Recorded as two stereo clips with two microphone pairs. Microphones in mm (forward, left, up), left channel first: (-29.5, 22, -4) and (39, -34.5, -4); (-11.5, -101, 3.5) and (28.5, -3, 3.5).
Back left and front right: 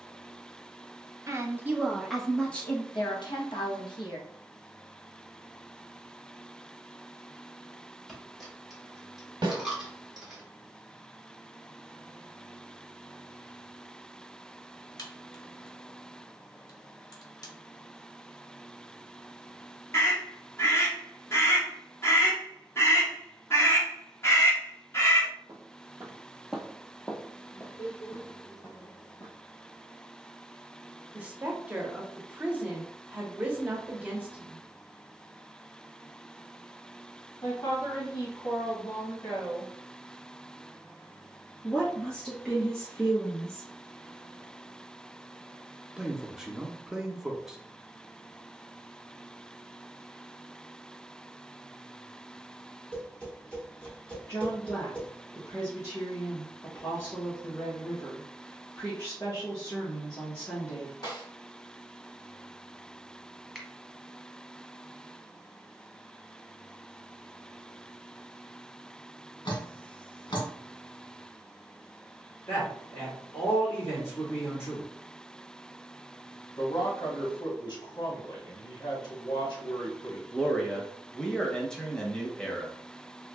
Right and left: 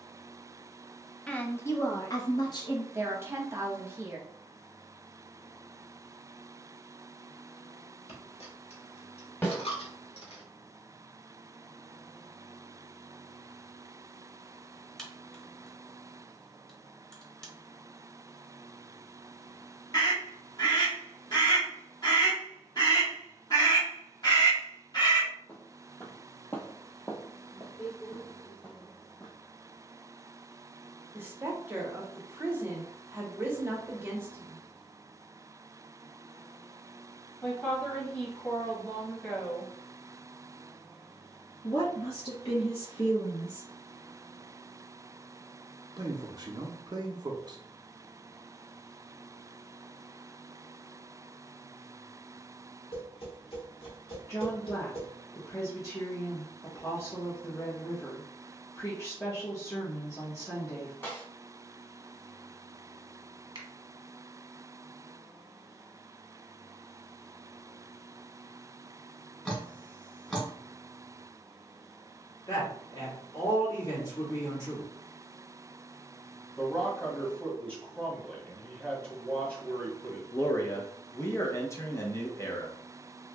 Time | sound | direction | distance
1.3 | a woman speaking | 45° right | 0.6 m
2.9 | a woman speaking | 135° left | 0.9 m
8.1 | a dropped coin | 125° right | 1.2 m
9.4 | a snare drum | 45° right | 1.2 m
15.0 | a crack | 170° left | 1.0 m
19.9 | a scream | 160° right | 1.5 m
25.5 | footsteps | 50° right | 1.1 m
31.1 | a woman speaking | 15° left | 0.9 m
37.4 | a woman speaking | 175° left | 1.7 m
41.6 | a woman speaking | 140° right | 1.2 m
46.0 | a man speaking | 40° left | 0.6 m
52.9 | tapping | 140° right | 1.5 m
54.3 | a woman speaking | 165° right | 1.1 m
61.0 | a snare drum | straight behind | 1.6 m
63.5 | a finger snap | 50° left | 1.1 m
69.5 | dripping | 165° left | 1.4 m
72.5 | a man speaking | 160° right | 1.9 m
76.6 | a man speaking | 175° left | 1.5 m
80.3 | a man speaking | 145° right | 0.8 m